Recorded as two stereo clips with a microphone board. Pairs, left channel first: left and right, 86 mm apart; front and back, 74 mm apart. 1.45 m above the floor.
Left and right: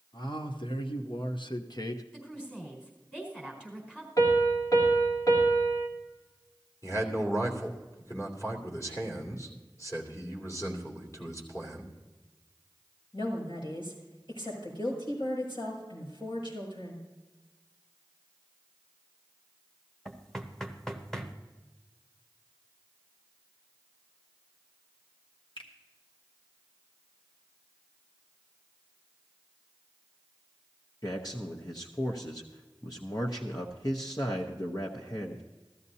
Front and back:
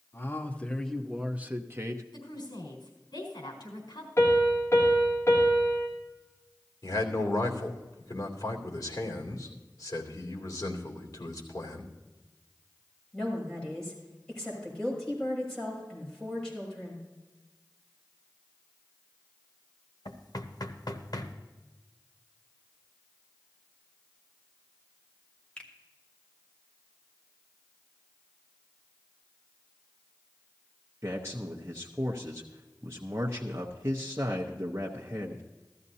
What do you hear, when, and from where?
0.1 s a man speaking: 55° left, 1.1 m; by 2.0 s 135° left, 1.1 m
2.1 s a woman speaking: 20° left, 4.5 m
4.2 s a piano: 50° left, 2 m
6.8 s a man speaking: 40° left, 3 m
13.1 s a woman speaking: 85° left, 6 m
20.1 s knocking: 5° left, 1.0 m
25.6 s a finger snap: 75° left, 1.5 m
31.0 s a man speaking: 130° left, 0.9 m